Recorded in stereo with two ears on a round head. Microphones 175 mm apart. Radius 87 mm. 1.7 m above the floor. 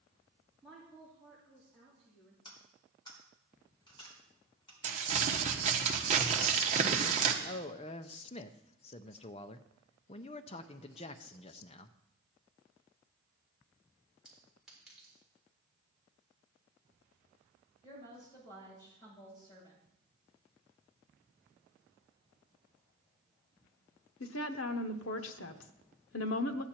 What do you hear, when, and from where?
0.6 s a woman speaking: 5° left (ahead or behind), 3 m
2.5 s cutlery clinking: 25° left (ahead or behind), 3.5 m
4.8 s crumpling: 35° right (ahead or behind), 1.2 m
7.4 s a man speaking: 30° left (ahead or behind), 0.5 m
14.2 s a clink: 5° right (ahead or behind), 4 m
17.8 s a woman speaking: 20° left (ahead or behind), 8 m
24.2 s a woman speaking: 70° left (ahead or behind), 0.9 m